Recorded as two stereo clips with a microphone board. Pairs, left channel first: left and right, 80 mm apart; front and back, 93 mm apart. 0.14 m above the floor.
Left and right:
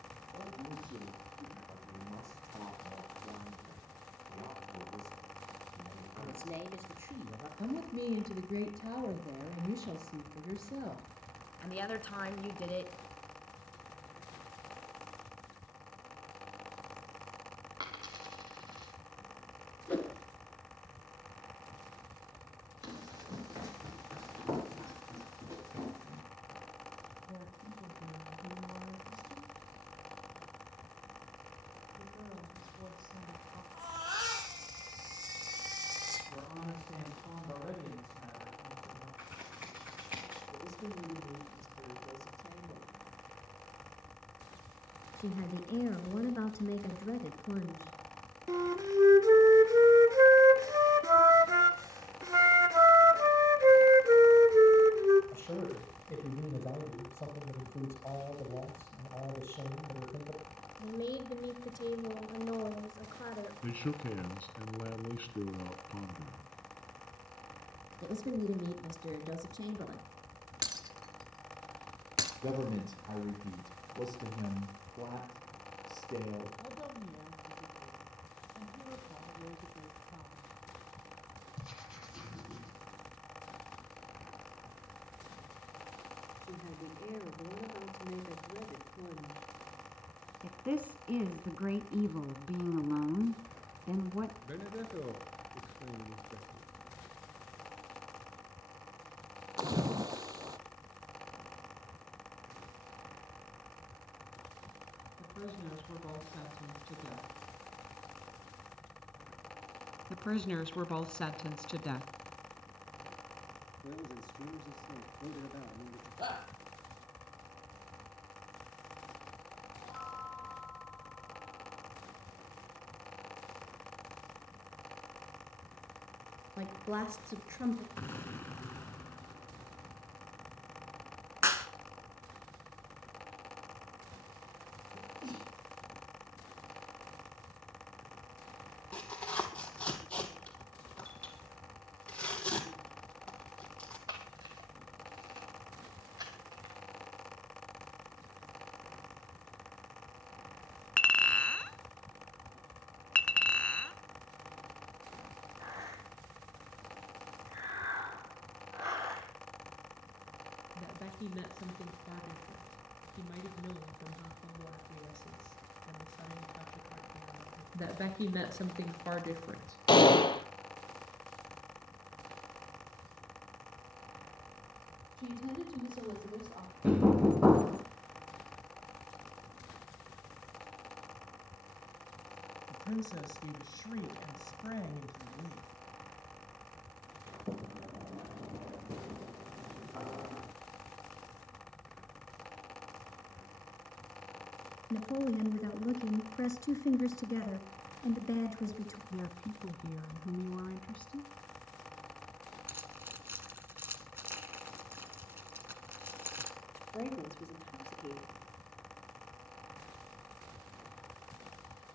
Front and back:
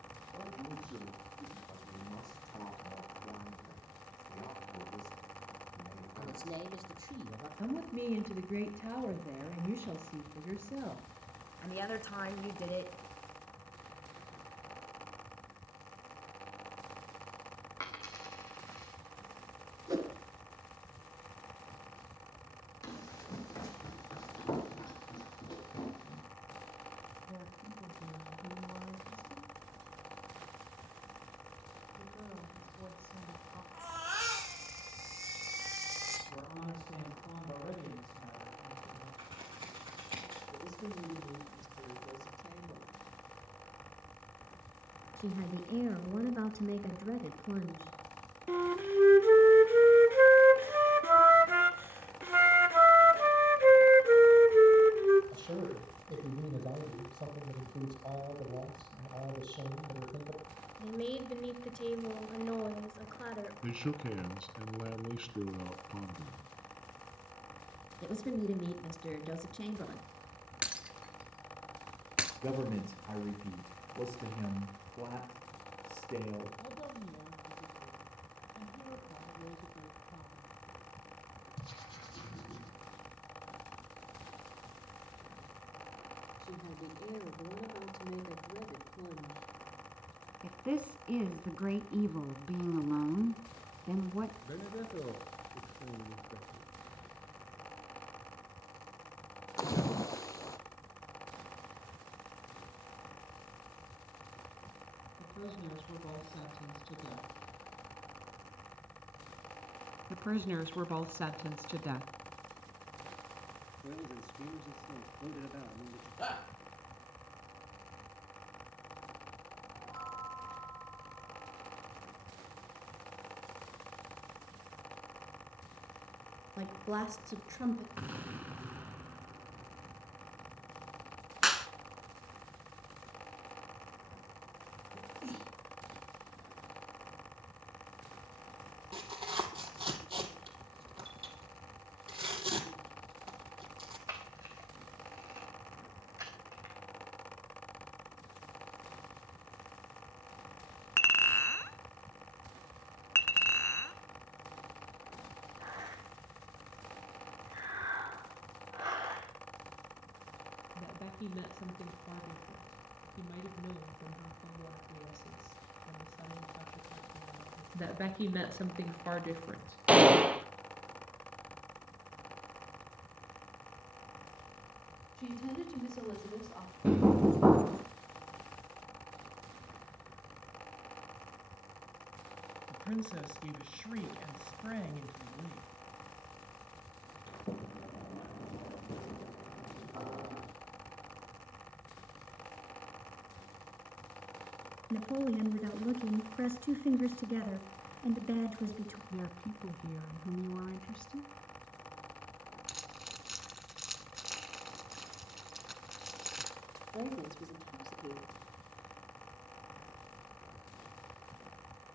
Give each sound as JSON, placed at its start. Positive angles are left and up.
{"t": 0.3, "sound": "a man speaking", "azimuth_deg": -105, "distance_m": 8.0}
{"t": 1.7, "sound": "a man speaking", "azimuth_deg": -40, "distance_m": 8.5}
{"t": 6.2, "sound": "a man speaking", "azimuth_deg": -145, "distance_m": 2.5}
{"t": 7.6, "sound": "a woman speaking", "azimuth_deg": -120, "distance_m": 2.5}
{"t": 11.6, "sound": "a woman speaking", "azimuth_deg": 35, "distance_m": 1.3}
{"t": 17.8, "sound": "a dropped coin", "azimuth_deg": -55, "distance_m": 3.5}
{"t": 19.9, "sound": "a whoosh", "azimuth_deg": 155, "distance_m": 1.7}
{"t": 22.8, "sound": "running footsteps", "azimuth_deg": -50, "distance_m": 7.0}
{"t": 27.3, "sound": "a woman speaking", "azimuth_deg": -115, "distance_m": 7.0}
{"t": 33.7, "sound": "a baby crying", "azimuth_deg": -125, "distance_m": 5.5}
{"t": 36.3, "sound": "a man speaking", "azimuth_deg": -15, "distance_m": 7.5}
{"t": 39.2, "sound": "scissors", "azimuth_deg": -160, "distance_m": 4.0}
{"t": 40.5, "sound": "a woman speaking", "azimuth_deg": -135, "distance_m": 6.0}
{"t": 45.2, "sound": "a woman speaking", "azimuth_deg": 130, "distance_m": 1.8}
{"t": 48.5, "sound": "a flute", "azimuth_deg": -120, "distance_m": 1.0}
{"t": 55.3, "sound": "a man speaking", "azimuth_deg": 155, "distance_m": 4.0}
{"t": 60.8, "sound": "a woman speaking", "azimuth_deg": 80, "distance_m": 2.0}
{"t": 63.6, "sound": "a man speaking", "azimuth_deg": 120, "distance_m": 1.3}
{"t": 68.0, "sound": "a woman speaking", "azimuth_deg": -80, "distance_m": 2.5}
{"t": 70.6, "sound": "breaking glass", "azimuth_deg": -105, "distance_m": 1.3}
{"t": 72.4, "sound": "a man speaking", "azimuth_deg": -120, "distance_m": 4.0}
{"t": 76.6, "sound": "a woman speaking", "azimuth_deg": -10, "distance_m": 4.5}
{"t": 81.6, "sound": "writing", "azimuth_deg": -10, "distance_m": 4.5}
{"t": 86.4, "sound": "a woman speaking", "azimuth_deg": 30, "distance_m": 3.0}
{"t": 90.4, "sound": "a woman speaking", "azimuth_deg": -125, "distance_m": 1.2}
{"t": 94.4, "sound": "a man speaking", "azimuth_deg": -30, "distance_m": 2.5}
{"t": 99.6, "sound": "a splash", "azimuth_deg": -50, "distance_m": 0.8}
{"t": 105.2, "sound": "a woman speaking", "azimuth_deg": 15, "distance_m": 5.5}
{"t": 110.1, "sound": "a woman speaking", "azimuth_deg": 155, "distance_m": 1.1}
{"t": 113.8, "sound": "a man speaking", "azimuth_deg": 110, "distance_m": 1.8}
{"t": 116.2, "sound": "a shout", "azimuth_deg": -75, "distance_m": 4.5}
{"t": 119.7, "sound": "a chime", "azimuth_deg": -10, "distance_m": 2.0}
{"t": 126.6, "sound": "a woman speaking", "azimuth_deg": -140, "distance_m": 2.5}
{"t": 128.0, "sound": "an explosion", "azimuth_deg": 125, "distance_m": 1.0}
{"t": 131.4, "sound": "a clap", "azimuth_deg": -95, "distance_m": 1.4}
{"t": 134.9, "sound": "a sneeze", "azimuth_deg": -115, "distance_m": 7.0}
{"t": 138.9, "sound": "tearing paper", "azimuth_deg": 165, "distance_m": 2.0}
{"t": 144.1, "sound": "a camera shutter", "azimuth_deg": -130, "distance_m": 4.0}
{"t": 151.0, "sound": "a clink", "azimuth_deg": 30, "distance_m": 0.7}
{"t": 155.6, "sound": "breathing", "azimuth_deg": -140, "distance_m": 2.0}
{"t": 160.8, "sound": "a woman speaking", "azimuth_deg": 20, "distance_m": 2.5}
{"t": 167.7, "sound": "a woman speaking", "azimuth_deg": -125, "distance_m": 2.5}
{"t": 169.9, "sound": "a gunshot", "azimuth_deg": 105, "distance_m": 0.8}
{"t": 175.2, "sound": "a woman speaking", "azimuth_deg": -80, "distance_m": 6.5}
{"t": 176.8, "sound": "knocking", "azimuth_deg": -135, "distance_m": 0.7}
{"t": 182.7, "sound": "a woman speaking", "azimuth_deg": 105, "distance_m": 2.5}
{"t": 187.3, "sound": "a sliding door", "azimuth_deg": -35, "distance_m": 1.5}
{"t": 189.9, "sound": "boiling", "azimuth_deg": -145, "distance_m": 10.0}
{"t": 194.9, "sound": "a woman speaking", "azimuth_deg": 120, "distance_m": 1.8}
{"t": 199.1, "sound": "a woman speaking", "azimuth_deg": 55, "distance_m": 1.1}
{"t": 202.7, "sound": "keys jangling", "azimuth_deg": -95, "distance_m": 0.8}
{"t": 206.8, "sound": "a woman speaking", "azimuth_deg": 155, "distance_m": 3.0}